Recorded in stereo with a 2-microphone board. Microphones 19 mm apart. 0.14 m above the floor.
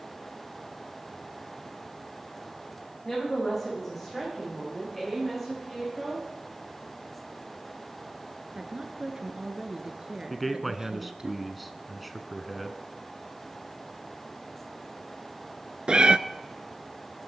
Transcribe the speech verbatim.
Nevertheless, it was a striking moment, eh, Messer Pietro? Had not Bertram already declared... She gave my hand a squeeze and shook her head.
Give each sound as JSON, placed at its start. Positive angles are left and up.
{"t": 3.0, "sound": "a woman speaking", "side_deg": 15, "distance_m": 8.5}
{"t": 8.6, "sound": "a woman speaking", "side_deg": -35, "distance_m": 2.0}
{"t": 10.3, "sound": "a man speaking", "side_deg": 0, "distance_m": 1.1}
{"t": 15.9, "sound": "a cat meowing", "side_deg": -50, "distance_m": 0.6}